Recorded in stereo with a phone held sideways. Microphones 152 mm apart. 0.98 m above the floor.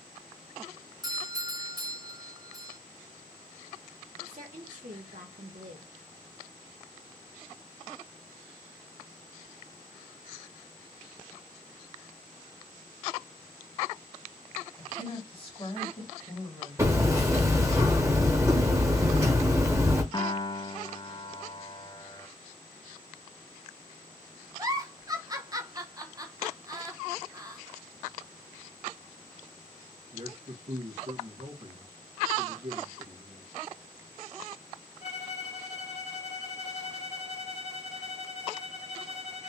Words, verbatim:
Certain tree black and blue. I cannot describe it. The extra food is certainly helping. Pretty good.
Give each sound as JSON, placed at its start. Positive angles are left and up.
{"t": 1.0, "sound": "a doorbell", "side_deg": -25, "distance_m": 1.8}
{"t": 4.3, "sound": "a woman speaking", "side_deg": -55, "distance_m": 0.7}
{"t": 14.8, "sound": "a woman speaking", "side_deg": 35, "distance_m": 2.0}
{"t": 16.8, "sound": "hammering", "side_deg": -20, "distance_m": 1.0}
{"t": 20.1, "sound": "a piano", "side_deg": 30, "distance_m": 0.5}
{"t": 24.6, "sound": "a giggle", "side_deg": -25, "distance_m": 0.7}
{"t": 30.1, "sound": "a man speaking", "side_deg": -65, "distance_m": 1.1}
{"t": 35.0, "sound": "a violin", "side_deg": 45, "distance_m": 1.0}